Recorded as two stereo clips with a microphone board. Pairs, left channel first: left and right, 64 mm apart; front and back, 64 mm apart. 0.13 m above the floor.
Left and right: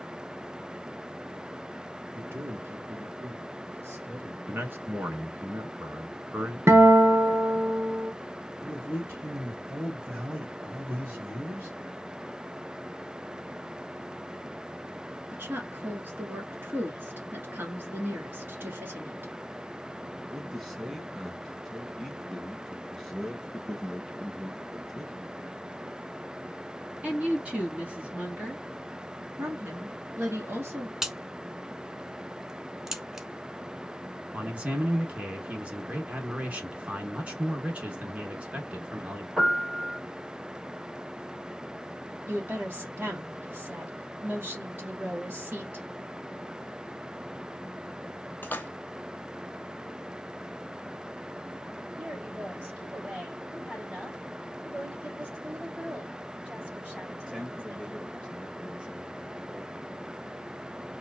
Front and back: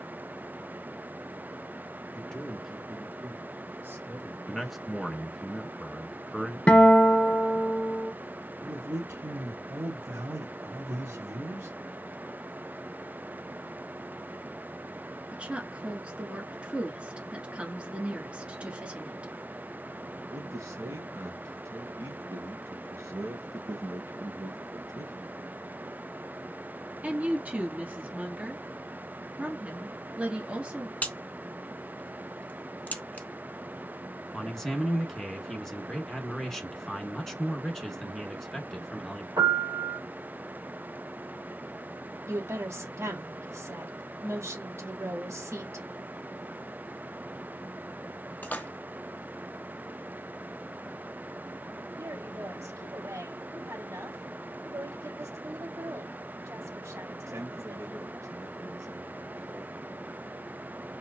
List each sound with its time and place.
2.1 s a man speaking: 65° right, 1.4 m; by 4.4 s 135° right, 2.5 m
4.5 s a man speaking: 90° right, 1.3 m
6.7 s a guitar: 65° right, 0.7 m
8.6 s a man speaking: 145° right, 3 m
15.3 s a woman speaking: 120° right, 1.8 m
20.3 s a man speaking: 175° right, 3 m
27.0 s a woman speaking: 140° right, 1.8 m
29.4 s a woman speaking: 120° right, 1.6 m
31.0 s a crack: 20° right, 0.8 m
34.3 s a man speaking: 75° right, 1.1 m
39.4 s a piano: straight behind, 3 m
42.3 s a woman speaking: 145° right, 3.5 m
48.4 s a splash: 45° left, 0.7 m
52.0 s a woman speaking: 160° right, 4.5 m
57.3 s a man speaking: 165° right, 2.5 m